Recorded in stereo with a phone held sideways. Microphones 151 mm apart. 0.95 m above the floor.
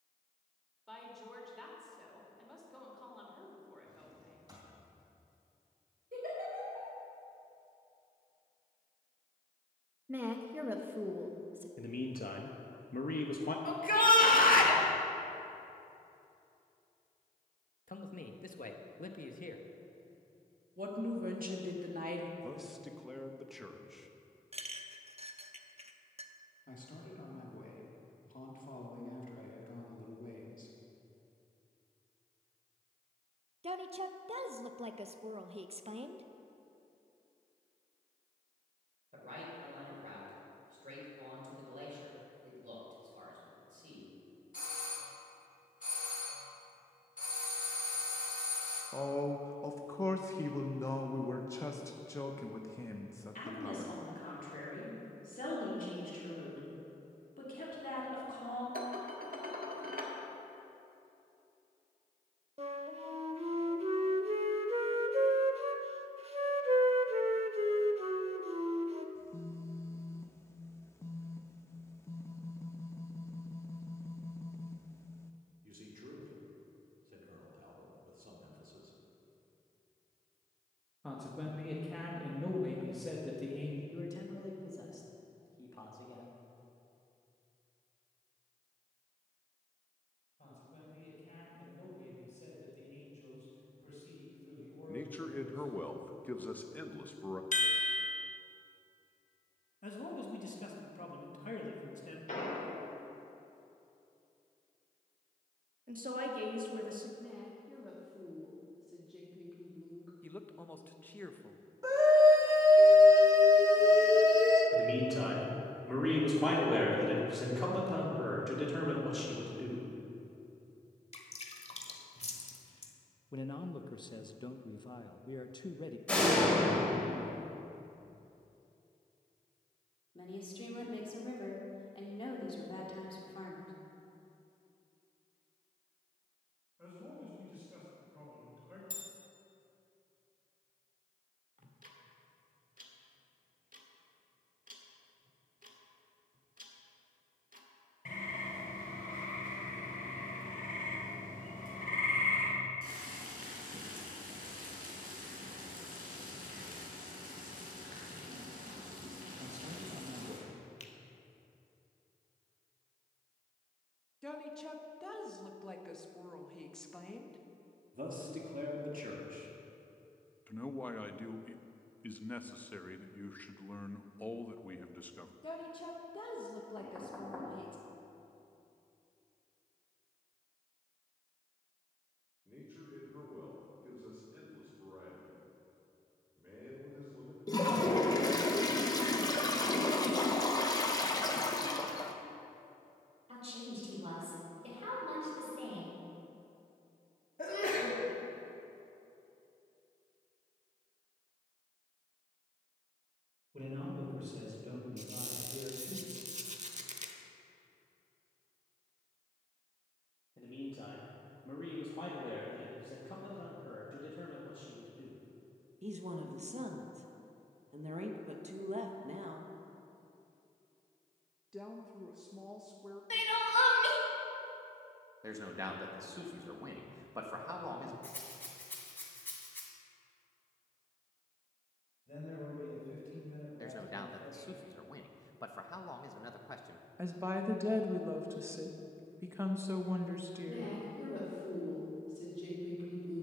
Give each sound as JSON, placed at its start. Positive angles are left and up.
{"t": 0.9, "sound": "a woman speaking", "side_deg": 0, "distance_m": 2.5}
{"t": 3.9, "sound": "a drawer", "side_deg": -25, "distance_m": 3.0}
{"t": 6.1, "sound": "a giggle", "side_deg": -75, "distance_m": 4.5}
{"t": 10.1, "sound": "a woman speaking", "side_deg": -15, "distance_m": 1.1}
{"t": 11.8, "sound": "a man speaking", "side_deg": 70, "distance_m": 0.8}
{"t": 13.7, "sound": "a shout", "side_deg": 65, "distance_m": 1.8}
{"t": 17.9, "sound": "a man speaking", "side_deg": 60, "distance_m": 0.9}
{"t": 20.8, "sound": "a woman speaking", "side_deg": -70, "distance_m": 1.6}
{"t": 22.4, "sound": "a man speaking", "side_deg": 0, "distance_m": 1.0}
{"t": 24.5, "sound": "a clink", "side_deg": -45, "distance_m": 0.6}
{"t": 26.7, "sound": "a man speaking", "side_deg": 60, "distance_m": 2.0}
{"t": 33.6, "sound": "a woman speaking", "side_deg": -45, "distance_m": 0.6}
{"t": 39.1, "sound": "a man speaking", "side_deg": -60, "distance_m": 4.0}
{"t": 44.5, "sound": "a doorbell", "side_deg": 60, "distance_m": 3.0}
{"t": 48.9, "sound": "a man speaking", "side_deg": 20, "distance_m": 0.8}
{"t": 53.4, "sound": "a woman speaking", "side_deg": 65, "distance_m": 2.5}
{"t": 58.7, "sound": "dishes clattering", "side_deg": -70, "distance_m": 1.4}
{"t": 62.6, "sound": "a flute", "side_deg": -40, "distance_m": 0.7}
{"t": 69.2, "sound": "a phone buzzing", "side_deg": 15, "distance_m": 0.6}
{"t": 75.6, "sound": "a man speaking", "side_deg": -70, "distance_m": 2.5}
{"t": 81.0, "sound": "a man speaking", "side_deg": 0, "distance_m": 1.4}
{"t": 83.9, "sound": "a man speaking", "side_deg": 25, "distance_m": 2.0}
{"t": 90.4, "sound": "a man speaking", "side_deg": 50, "distance_m": 4.5}
{"t": 94.9, "sound": "a man speaking", "side_deg": 10, "distance_m": 0.8}
{"t": 97.5, "sound": "a chime", "side_deg": 55, "distance_m": 0.6}
{"t": 99.8, "sound": "a man speaking", "side_deg": 55, "distance_m": 1.7}
{"t": 102.3, "sound": "an explosion", "side_deg": 60, "distance_m": 3.0}
{"t": 105.9, "sound": "a woman speaking", "side_deg": -65, "distance_m": 1.5}
{"t": 107.2, "sound": "a woman speaking", "side_deg": 0, "distance_m": 1.7}
{"t": 110.2, "sound": "a man speaking", "side_deg": 10, "distance_m": 0.7}
{"t": 111.8, "sound": "a scream", "side_deg": -20, "distance_m": 2.0}
{"t": 114.7, "sound": "a man speaking", "side_deg": 0, "distance_m": 2.5}
{"t": 121.1, "sound": "dripping", "side_deg": 45, "distance_m": 1.2}
{"t": 123.3, "sound": "a man speaking", "side_deg": 30, "distance_m": 0.6}
{"t": 126.1, "sound": "a door slam", "side_deg": 10, "distance_m": 3.0}
{"t": 130.2, "sound": "a woman speaking", "side_deg": 35, "distance_m": 2.0}
{"t": 136.8, "sound": "a man speaking", "side_deg": -15, "distance_m": 3.0}
{"t": 138.9, "sound": "a bell", "side_deg": -10, "distance_m": 1.5}
{"t": 141.6, "sound": "ticking", "side_deg": -65, "distance_m": 1.3}
{"t": 148.1, "sound": "a bird", "side_deg": 65, "distance_m": 3.0}
{"t": 152.8, "sound": "boiling", "side_deg": -65, "distance_m": 3.0}
{"t": 159.4, "sound": "a man speaking", "side_deg": -50, "distance_m": 1.4}
{"t": 160.8, "sound": "a finger snap", "side_deg": 50, "distance_m": 1.0}
{"t": 164.2, "sound": "a woman speaking", "side_deg": 5, "distance_m": 1.2}
{"t": 167.9, "sound": "a man speaking", "side_deg": -65, "distance_m": 1.9}
{"t": 170.5, "sound": "a man speaking", "side_deg": 10, "distance_m": 0.7}
{"t": 175.4, "sound": "a woman speaking", "side_deg": 35, "distance_m": 1.2}
{"t": 176.8, "sound": "knocking", "side_deg": 0, "distance_m": 3.0}
{"t": 182.4, "sound": "a man speaking", "side_deg": -20, "distance_m": 2.5}
{"t": 187.5, "sound": "a toilet flushing", "side_deg": 25, "distance_m": 0.9}
{"t": 193.3, "sound": "a woman speaking", "side_deg": -45, "distance_m": 4.0}
{"t": 197.4, "sound": "a sneeze", "side_deg": 60, "distance_m": 2.5}
{"t": 203.5, "sound": "a man speaking", "side_deg": -50, "distance_m": 3.5}
{"t": 205.0, "sound": "a squeak", "side_deg": -50, "distance_m": 1.0}
{"t": 210.4, "sound": "a man speaking", "side_deg": 35, "distance_m": 1.6}
{"t": 215.8, "sound": "a woman speaking", "side_deg": -50, "distance_m": 1.0}
{"t": 221.5, "sound": "a woman speaking", "side_deg": -5, "distance_m": 0.9}
{"t": 223.1, "sound": "crying", "side_deg": 50, "distance_m": 1.4}
{"t": 225.2, "sound": "a man speaking", "side_deg": -20, "distance_m": 1.4}
{"t": 228.0, "sound": "a rattle", "side_deg": 15, "distance_m": 2.0}
{"t": 232.1, "sound": "a man speaking", "side_deg": 60, "distance_m": 4.5}
{"t": 233.6, "sound": "a man speaking", "side_deg": 20, "distance_m": 0.8}
{"t": 237.0, "sound": "a woman speaking", "side_deg": -15, "distance_m": 1.0}
{"t": 240.5, "sound": "a woman speaking", "side_deg": 50, "distance_m": 3.0}